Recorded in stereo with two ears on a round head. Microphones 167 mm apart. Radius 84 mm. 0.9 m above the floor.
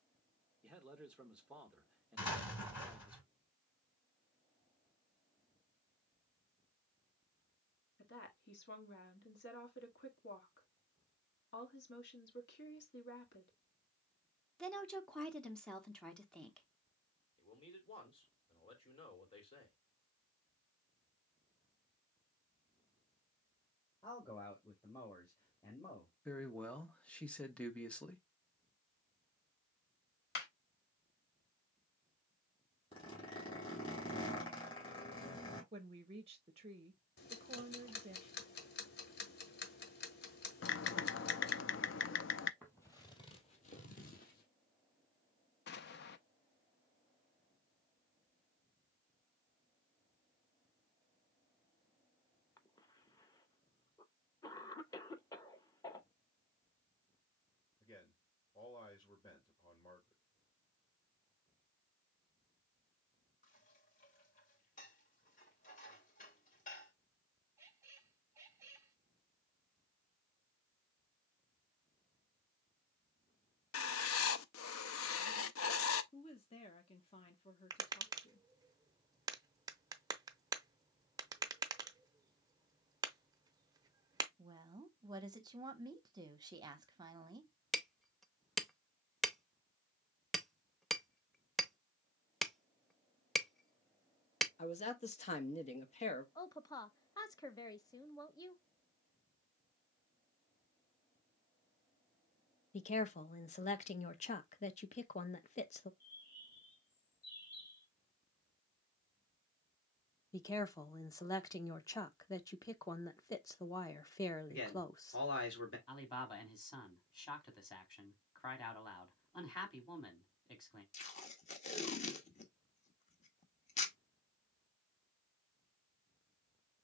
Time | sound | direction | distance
0.6 | a man speaking | 5° right (ahead or behind) | 1.2 m
2.2 | an explosion | 60° left (ahead or behind) | 5 m
8.0 | a woman speaking | 65° left (ahead or behind) | 1.7 m
14.6 | a woman speaking | 5° left (ahead or behind) | 1.0 m
17.4 | a man speaking | 30° left (ahead or behind) | 2.5 m
24.0 | a man speaking | 20° left (ahead or behind) | 3 m
26.2 | a man speaking | 5° left (ahead or behind) | 0.9 m
30.4 | a clap | 60° left (ahead or behind) | 3 m
32.9 | a zipper | 25° left (ahead or behind) | 4.5 m
35.7 | a woman speaking | 35° right (ahead or behind) | 0.8 m
37.2 | ticking | 55° left (ahead or behind) | 1.4 m
40.6 | typing on a keyboard | 70° left (ahead or behind) | 0.5 m
42.6 | footsteps | 10° left (ahead or behind) | 1.5 m
45.7 | an explosion | 60° left (ahead or behind) | 0.6 m
52.6 | a cough | 20° left (ahead or behind) | 0.8 m
57.8 | a man speaking | 25° left (ahead or behind) | 4 m
63.4 | dishes clattering | 45° left (ahead or behind) | 2 m
67.6 | a squeak | 15° right (ahead or behind) | 1.1 m
73.7 | writing | 85° left | 0.6 m
76.1 | a woman speaking | 30° left (ahead or behind) | 0.9 m
77.7 | tapping | 20° right (ahead or behind) | 0.7 m
84.4 | a woman speaking | 20° right (ahead or behind) | 0.9 m
87.7 | hammering | centre (ahead or behind) | 0.6 m
94.6 | a man speaking | 35° left (ahead or behind) | 0.9 m
96.3 | a woman speaking | 20° left (ahead or behind) | 0.6 m
102.7 | a woman speaking | 40° left (ahead or behind) | 0.7 m
106.0 | a bird | 50° left (ahead or behind) | 3 m
110.3 | a woman speaking | 20° left (ahead or behind) | 0.6 m
114.5 | a man speaking | 70° left (ahead or behind) | 3 m
115.9 | a man speaking | 25° left (ahead or behind) | 2 m
120.9 | tape being pulled | 40° left (ahead or behind) | 1.0 m